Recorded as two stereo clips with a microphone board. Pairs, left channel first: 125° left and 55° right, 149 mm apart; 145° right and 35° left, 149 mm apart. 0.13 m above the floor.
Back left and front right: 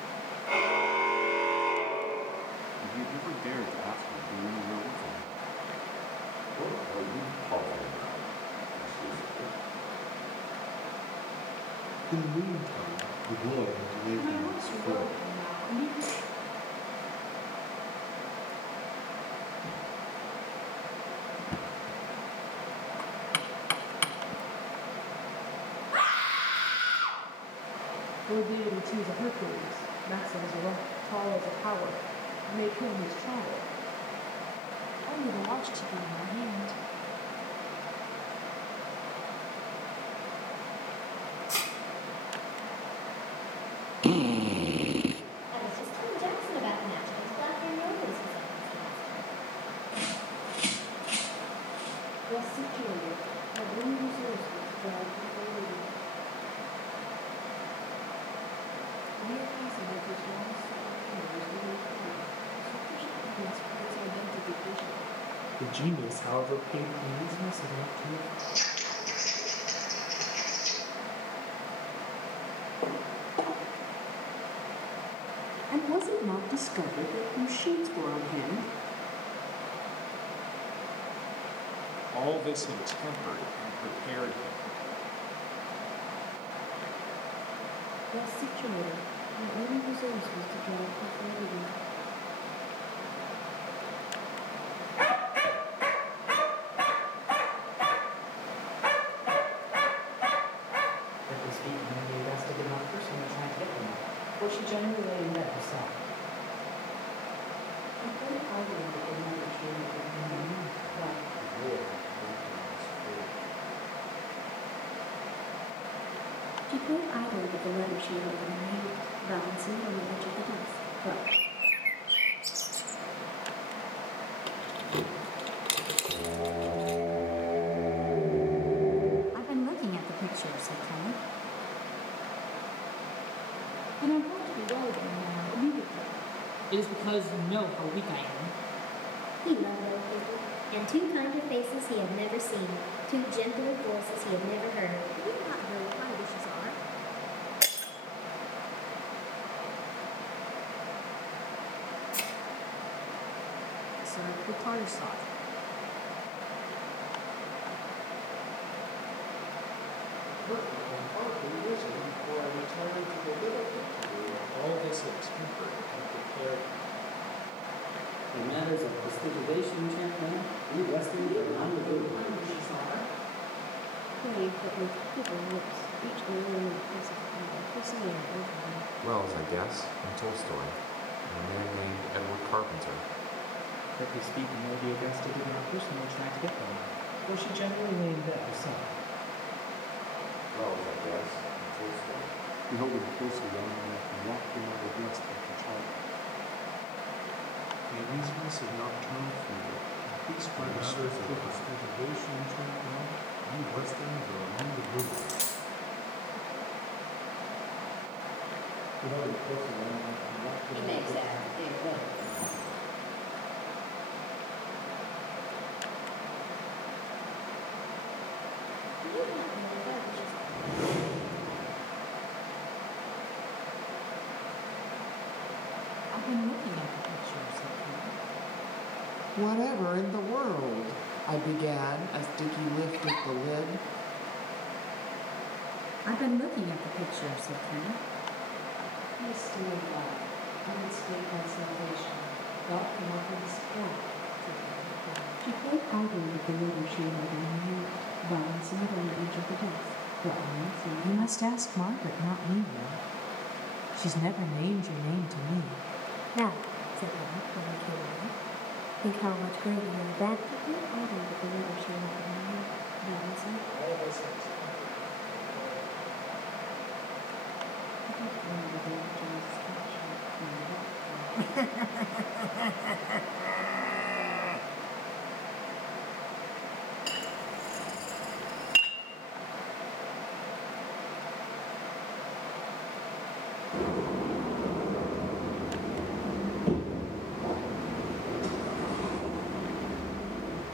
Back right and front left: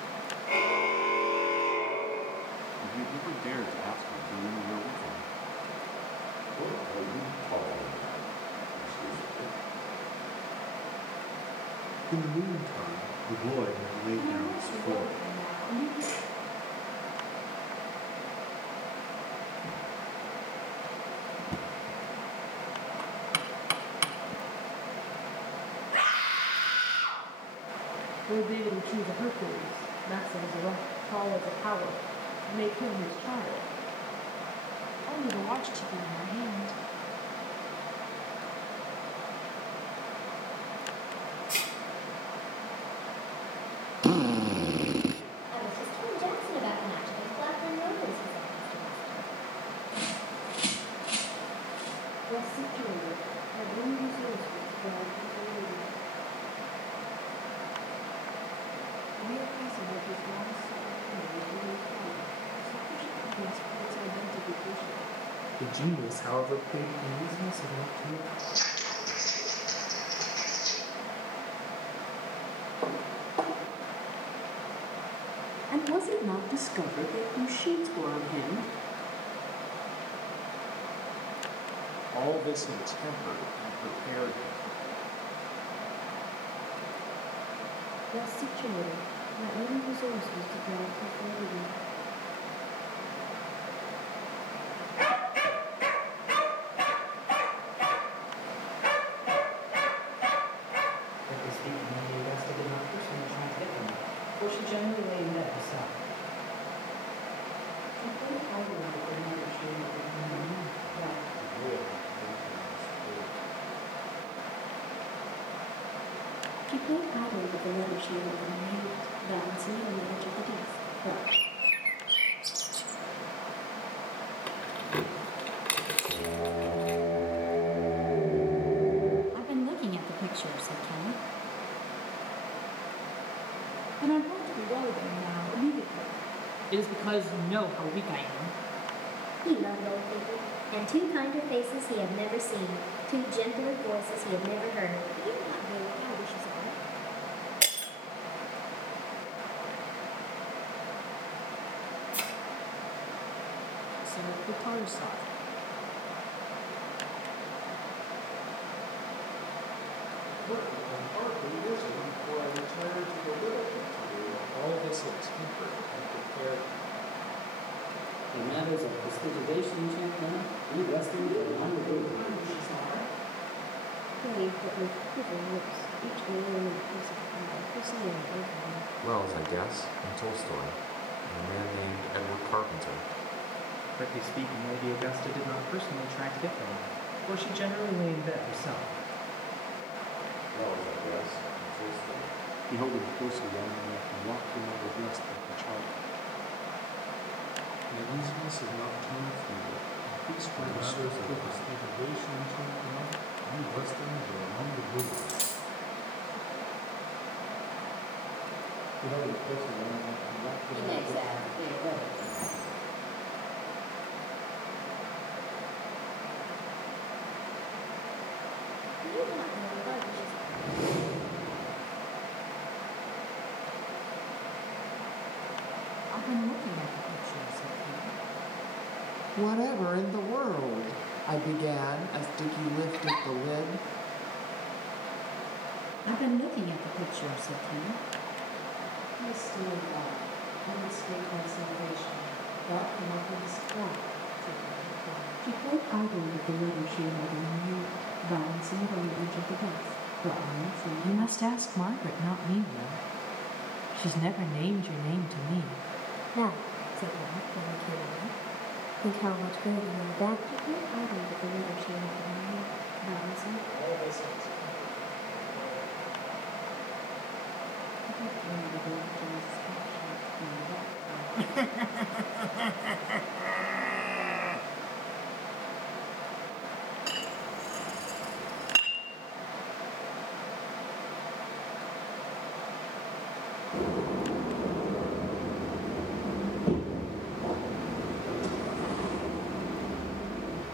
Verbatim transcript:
He had never dared to ask him to do any work with him. What are you talking about, Mister Smith? In the meantime, the boy had laid down his foot. He would be able to choose a Hercules, massive as a rock, tall as a tower, and make him his child. Only the watch to be in my hand. I was just telling Jackson about the match against Blackburn Rovers, he said, Mister Weston. Well situated, a room resources for our people. Only possible to one The genius, however, paid easiness enough to And was it not discovered that new sheets were on hand? All this had tempered and prepared him. Well situated, our only resources to draw prosperity. What should generally lay in that aside? I think I will have another change of meaning. What? He played idle with the letter she had made, balancing on the edge of the desk. Well. I've been looking at the picture, said Kenneth. And I'm going to be well again now, immediately. It is because you know how weak I am. He loved old people, and two kinder faces he had never seen, two gentler voices he had never heard. You do not know what my wishes are. Serve the tartar sauce. But I'm hardly listening before I return to the little picture. All this had tempered and prepared him. In matters of prestigitation, Champlain, we Westerners are on the good punch. Brave, but with quivering lips, each alone in a piece of cloud, whistling over him. Wells, I guess, and Tolstoy, and a man named Edward Carpenter. Strictly speaking, may be addressed to different personal scientific them, or should generally mean that herself. Wells, I guess, and Tolstoy. Behold him closely long enough and walk through my address like the chart. The uneasiness of nocturnal fever, increased by the source of prestigitation in Champlain, you Westerns are among the rulers. Behold him closely long enough and walk through my address. He makes that big way. You do not know what it is. I've been looking at the pictures of him. Whatever in the world? I began as Dickie lifted the lid. I've been looking at the pictures of him. I still thought, I mistake my salvation, thought nothing sport to him. She played idle with the letter she had in her hand, balancing it on the edge of the desk. Her eyes, and you must ask Margaret, not me, Will. She's never named your name to me. Now, said Mark, when I came in, think how much greater you are back to you. I don't get the letter she had in her hand, balancing it. All this is. I don't remember the John's discussion in that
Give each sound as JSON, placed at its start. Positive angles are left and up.
{"t": 0.5, "sound": "a car horn", "azimuth_deg": -155, "distance_m": 6.5}
{"t": 2.8, "sound": "a man speaking", "azimuth_deg": -100, "distance_m": 1.0}
{"t": 6.5, "sound": "a man speaking", "azimuth_deg": -175, "distance_m": 10.0}
{"t": 12.1, "sound": "a man speaking", "azimuth_deg": 105, "distance_m": 2.0}
{"t": 14.2, "sound": "a woman speaking", "azimuth_deg": -135, "distance_m": 2.0}
{"t": 16.0, "sound": "a camera shutter", "azimuth_deg": -175, "distance_m": 8.0}
{"t": 19.6, "sound": "a whoosh", "azimuth_deg": 170, "distance_m": 5.0}
{"t": 21.5, "sound": "knocking", "azimuth_deg": 75, "distance_m": 0.8}
{"t": 25.9, "sound": "a scream", "azimuth_deg": 180, "distance_m": 10.0}
{"t": 28.3, "sound": "a woman speaking", "azimuth_deg": 150, "distance_m": 1.4}
{"t": 35.0, "sound": "a woman speaking", "azimuth_deg": 135, "distance_m": 1.7}
{"t": 41.5, "sound": "a thud", "azimuth_deg": -165, "distance_m": 8.5}
{"t": 44.0, "sound": "a drill", "azimuth_deg": -25, "distance_m": 0.7}
{"t": 45.5, "sound": "a woman speaking", "azimuth_deg": 155, "distance_m": 5.5}
{"t": 49.9, "sound": "a bird", "azimuth_deg": 165, "distance_m": 5.5}
{"t": 52.3, "sound": "a woman speaking", "azimuth_deg": -150, "distance_m": 9.5}
{"t": 59.2, "sound": "a woman speaking", "azimuth_deg": 100, "distance_m": 2.0}
{"t": 65.6, "sound": "a man speaking", "azimuth_deg": 155, "distance_m": 2.0}
{"t": 67.0, "sound": "a man speaking", "azimuth_deg": 165, "distance_m": 3.0}
{"t": 68.4, "sound": "scissors", "azimuth_deg": 155, "distance_m": 4.0}
{"t": 72.8, "sound": "dishes clattering", "azimuth_deg": 95, "distance_m": 4.5}
{"t": 75.7, "sound": "a woman speaking", "azimuth_deg": -15, "distance_m": 1.4}
{"t": 82.1, "sound": "a man speaking", "azimuth_deg": -150, "distance_m": 1.2}
{"t": 88.1, "sound": "a woman speaking", "azimuth_deg": 100, "distance_m": 3.0}
{"t": 95.0, "sound": "a dog barking", "azimuth_deg": -160, "distance_m": 2.0}
{"t": 101.3, "sound": "a man speaking", "azimuth_deg": -155, "distance_m": 5.0}
{"t": 108.0, "sound": "a woman speaking", "azimuth_deg": -160, "distance_m": 5.5}
{"t": 110.2, "sound": "a man speaking", "azimuth_deg": -145, "distance_m": 2.5}
{"t": 116.7, "sound": "a woman speaking", "azimuth_deg": -160, "distance_m": 2.5}
{"t": 121.3, "sound": "a bird", "azimuth_deg": -5, "distance_m": 0.6}
{"t": 124.5, "sound": "keys jangling", "azimuth_deg": -70, "distance_m": 1.2}
{"t": 126.1, "sound": "singing", "azimuth_deg": 165, "distance_m": 3.5}
{"t": 129.3, "sound": "a woman speaking", "azimuth_deg": 60, "distance_m": 1.5}
{"t": 134.0, "sound": "a woman speaking", "azimuth_deg": 110, "distance_m": 4.0}
{"t": 136.7, "sound": "a man speaking", "azimuth_deg": 110, "distance_m": 1.8}
{"t": 139.4, "sound": "a woman speaking", "azimuth_deg": 105, "distance_m": 3.0}
{"t": 145.2, "sound": "a woman speaking", "azimuth_deg": 60, "distance_m": 1.7}
{"t": 147.6, "sound": "breaking glass", "azimuth_deg": 10, "distance_m": 1.1}
{"t": 152.1, "sound": "a thud", "azimuth_deg": 115, "distance_m": 1.5}
{"t": 154.1, "sound": "a woman speaking", "azimuth_deg": -175, "distance_m": 1.4}
{"t": 160.3, "sound": "a man speaking", "azimuth_deg": 175, "distance_m": 5.5}
{"t": 164.5, "sound": "a man speaking", "azimuth_deg": 170, "distance_m": 2.0}
{"t": 168.3, "sound": "a man speaking", "azimuth_deg": 170, "distance_m": 4.5}
{"t": 171.2, "sound": "a woman speaking", "azimuth_deg": -175, "distance_m": 9.5}
{"t": 174.2, "sound": "a woman speaking", "azimuth_deg": 85, "distance_m": 1.8}
{"t": 179.0, "sound": "a man speaking", "azimuth_deg": -105, "distance_m": 1.4}
{"t": 184.0, "sound": "a man speaking", "azimuth_deg": 115, "distance_m": 3.0}
{"t": 190.5, "sound": "a man speaking", "azimuth_deg": -155, "distance_m": 6.5}
{"t": 192.7, "sound": "a man speaking", "azimuth_deg": -50, "distance_m": 1.1}
{"t": 197.9, "sound": "a man speaking", "azimuth_deg": -135, "distance_m": 1.7}
{"t": 200.6, "sound": "a man speaking", "azimuth_deg": 0, "distance_m": 2.0}
{"t": 205.0, "sound": "a dropped coin", "azimuth_deg": 165, "distance_m": 6.5}
{"t": 209.0, "sound": "a man speaking", "azimuth_deg": 165, "distance_m": 4.5}
{"t": 210.7, "sound": "a woman speaking", "azimuth_deg": 90, "distance_m": 5.0}
{"t": 212.2, "sound": "a whoosh", "azimuth_deg": 155, "distance_m": 1.7}
{"t": 219.0, "sound": "a woman speaking", "azimuth_deg": 95, "distance_m": 3.5}
{"t": 220.4, "sound": "a whoosh", "azimuth_deg": -160, "distance_m": 8.0}
{"t": 226.1, "sound": "a woman speaking", "azimuth_deg": -20, "distance_m": 1.9}
{"t": 229.4, "sound": "a woman speaking", "azimuth_deg": 170, "distance_m": 1.5}
{"t": 232.9, "sound": "a giggle", "azimuth_deg": 115, "distance_m": 3.5}
{"t": 236.1, "sound": "a woman speaking", "azimuth_deg": -130, "distance_m": 2.5}
{"t": 239.2, "sound": "a woman speaking", "azimuth_deg": 175, "distance_m": 6.0}
{"t": 243.7, "sound": "a woman speaking", "azimuth_deg": 145, "distance_m": 4.5}
{"t": 245.4, "sound": "a woman speaking", "azimuth_deg": 95, "distance_m": 1.7}
{"t": 251.0, "sound": "a woman speaking", "azimuth_deg": 150, "distance_m": 1.2}
{"t": 256.4, "sound": "a woman speaking", "azimuth_deg": -175, "distance_m": 1.3}
{"t": 260.5, "sound": "a woman speaking", "azimuth_deg": 100, "distance_m": 3.5}
{"t": 263.7, "sound": "a man speaking", "azimuth_deg": 180, "distance_m": 8.5}
{"t": 268.1, "sound": "a woman speaking", "azimuth_deg": 105, "distance_m": 4.5}
{"t": 271.4, "sound": "laughter", "azimuth_deg": 130, "distance_m": 1.0}
{"t": 277.1, "sound": "a clink", "azimuth_deg": 105, "distance_m": 4.5}
{"t": 283.7, "sound": "a door slam", "azimuth_deg": 170, "distance_m": 6.0}